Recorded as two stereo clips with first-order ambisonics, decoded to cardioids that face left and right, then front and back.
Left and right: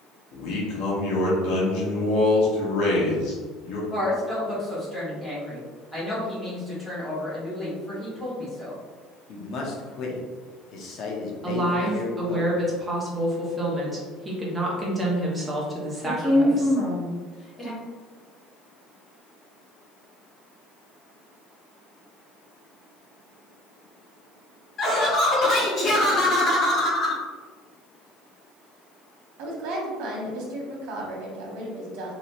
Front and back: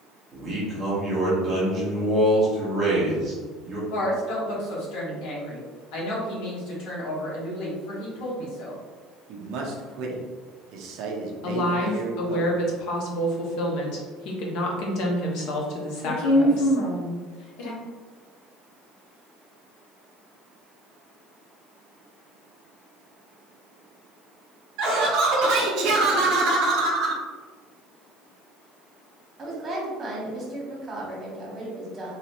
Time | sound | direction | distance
0.3 | a man speaking | 110° left | 1.1 m
3.9 | a woman speaking | 15° left | 1.3 m
9.3 | a man speaking | 140° left | 0.7 m
11.4 | a woman speaking | 10° right | 0.8 m
16.0 | a woman speaking | 15° left | 1.2 m
24.8 | laughter | 145° left | 1.0 m
29.4 | a woman speaking | 105° right | 0.9 m